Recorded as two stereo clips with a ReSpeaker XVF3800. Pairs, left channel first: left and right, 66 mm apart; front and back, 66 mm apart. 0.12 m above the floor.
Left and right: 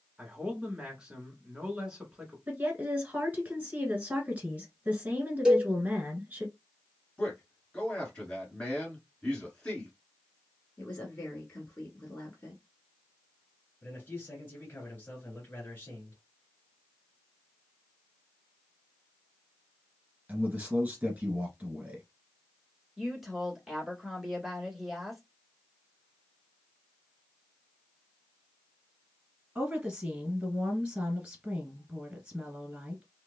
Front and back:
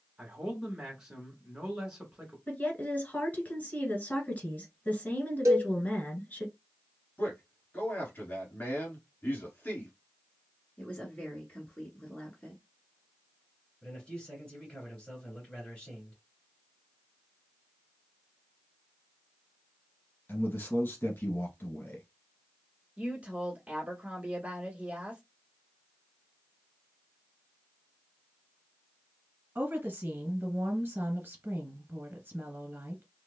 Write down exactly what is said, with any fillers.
I hold the maxim no less applicable. But yet it is hard to conceive that Socrates, the same individual man, should. Quick, go after that man. He's a thief. It was a very complete little outfit. But in a few seconds he recovered himself and looked rather ashamed. And with a slow step he walked away. You told Abercrombie about it, he asked. Over the scene, the warm sun of spring poured its mellow light.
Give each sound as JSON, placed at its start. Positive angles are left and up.
{"t": 0.2, "sound": "a man speaking", "azimuth_deg": -130, "distance_m": 1.1}
{"t": 2.5, "sound": "a woman speaking", "azimuth_deg": -45, "distance_m": 1.3}
{"t": 5.5, "sound": "a cowbell", "azimuth_deg": -165, "distance_m": 0.7}
{"t": 7.2, "sound": "a man speaking", "azimuth_deg": 30, "distance_m": 1.4}
{"t": 10.8, "sound": "a woman speaking", "azimuth_deg": 50, "distance_m": 1.2}
{"t": 13.8, "sound": "a man speaking", "azimuth_deg": 55, "distance_m": 1.9}
{"t": 20.3, "sound": "a man speaking", "azimuth_deg": -35, "distance_m": 1.4}
{"t": 23.0, "sound": "a woman speaking", "azimuth_deg": 180, "distance_m": 1.1}
{"t": 29.6, "sound": "a woman speaking", "azimuth_deg": -155, "distance_m": 1.4}